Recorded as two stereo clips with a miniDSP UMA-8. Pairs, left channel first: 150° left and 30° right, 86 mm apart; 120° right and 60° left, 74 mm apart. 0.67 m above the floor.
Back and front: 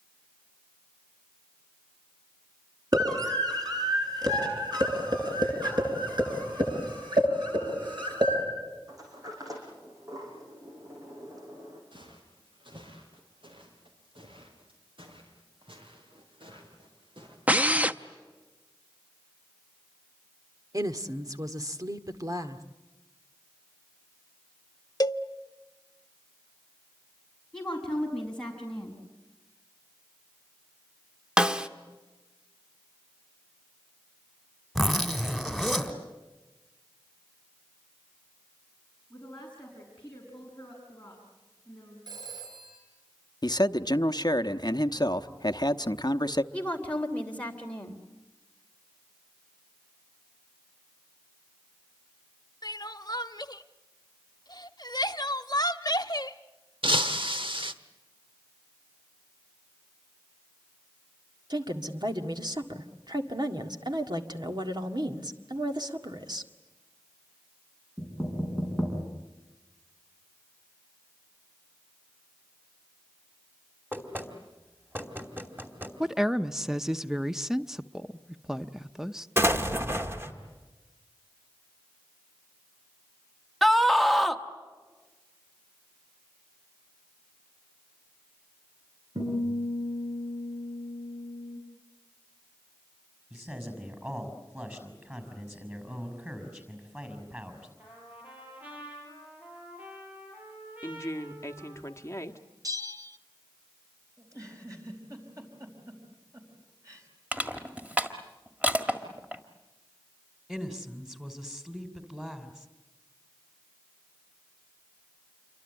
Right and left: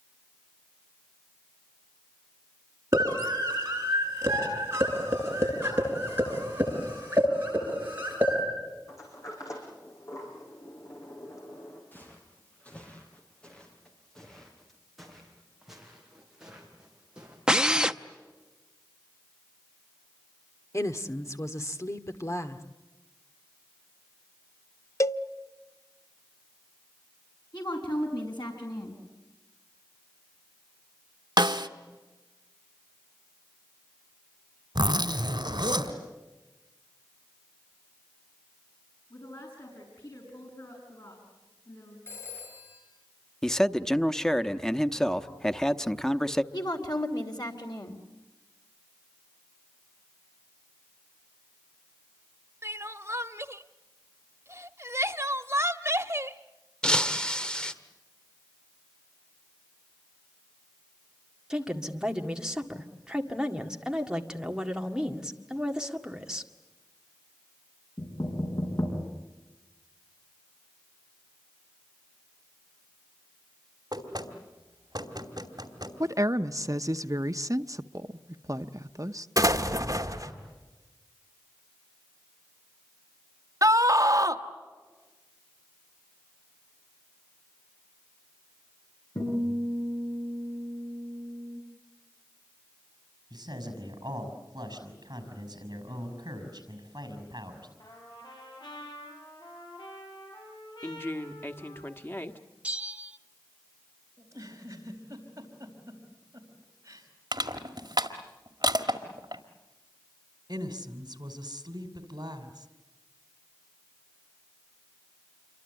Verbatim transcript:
Innocence was asleep at last. He walked home with me this afternoon. With a last effort, Peter pulled her up the rock, and then... He said that General Sheridan and himself had had some conversation. He walked home with me this afternoon. Jenkins invited me to supper, tripe and onions, and I'd like to know what it all means and where the supper is. What Aramis says is very sensible, replied Athos. He says that they are all flushed with confidence in their own courage and fighting powers. In June eighteen twenty-eight, Innocence was asleep at last.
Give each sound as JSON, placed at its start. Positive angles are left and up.
{"t": 2.9, "sound": "a scream", "azimuth_deg": 10, "distance_m": 9.0}
{"t": 8.9, "sound": "a sliding door", "azimuth_deg": -75, "distance_m": 6.5}
{"t": 11.9, "sound": "footsteps", "azimuth_deg": -50, "distance_m": 6.0}
{"t": 17.5, "sound": "a drill", "azimuth_deg": 5, "distance_m": 0.6}
{"t": 20.7, "sound": "a woman speaking", "azimuth_deg": -75, "distance_m": 1.5}
{"t": 25.0, "sound": "a cowbell", "azimuth_deg": -170, "distance_m": 0.6}
{"t": 27.5, "sound": "a woman speaking", "azimuth_deg": -130, "distance_m": 5.0}
{"t": 31.4, "sound": "a snare drum", "azimuth_deg": 50, "distance_m": 0.8}
{"t": 34.8, "sound": "a zipper", "azimuth_deg": 60, "distance_m": 1.7}
{"t": 39.1, "sound": "a woman speaking", "azimuth_deg": -135, "distance_m": 6.0}
{"t": 42.1, "sound": "a phone ringing", "azimuth_deg": -65, "distance_m": 7.0}
{"t": 43.4, "sound": "a man speaking", "azimuth_deg": 160, "distance_m": 0.8}
{"t": 46.5, "sound": "a woman speaking", "azimuth_deg": -140, "distance_m": 3.0}
{"t": 52.6, "sound": "crying", "azimuth_deg": 110, "distance_m": 0.8}
{"t": 56.8, "sound": "breaking glass", "azimuth_deg": -40, "distance_m": 1.1}
{"t": 61.5, "sound": "a woman speaking", "azimuth_deg": -15, "distance_m": 1.9}
{"t": 68.0, "sound": "knocking", "azimuth_deg": -115, "distance_m": 6.0}
{"t": 73.9, "sound": "knocking", "azimuth_deg": 35, "distance_m": 2.5}
{"t": 76.0, "sound": "a woman speaking", "azimuth_deg": 55, "distance_m": 0.7}
{"t": 79.4, "sound": "an explosion", "azimuth_deg": 30, "distance_m": 1.6}
{"t": 83.6, "sound": "a scream", "azimuth_deg": 60, "distance_m": 1.0}
{"t": 89.2, "sound": "a guitar", "azimuth_deg": -75, "distance_m": 10.0}
{"t": 93.3, "sound": "a man speaking", "azimuth_deg": 35, "distance_m": 6.0}
{"t": 97.8, "sound": "a trumpet", "azimuth_deg": -100, "distance_m": 8.5}
{"t": 100.8, "sound": "a woman speaking", "azimuth_deg": -170, "distance_m": 1.6}
{"t": 102.6, "sound": "a bell", "azimuth_deg": -5, "distance_m": 1.0}
{"t": 104.2, "sound": "a giggle", "azimuth_deg": 15, "distance_m": 4.5}
{"t": 107.3, "sound": "crushing", "azimuth_deg": 45, "distance_m": 1.7}
{"t": 110.5, "sound": "a woman speaking", "azimuth_deg": 50, "distance_m": 3.0}